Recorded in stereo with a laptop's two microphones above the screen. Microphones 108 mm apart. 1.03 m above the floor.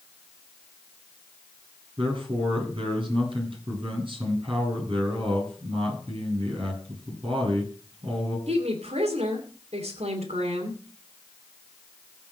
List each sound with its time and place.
2.0 s a man speaking: 55° right (ahead or behind), 8.5 m
8.5 s a woman speaking: 85° right, 2.5 m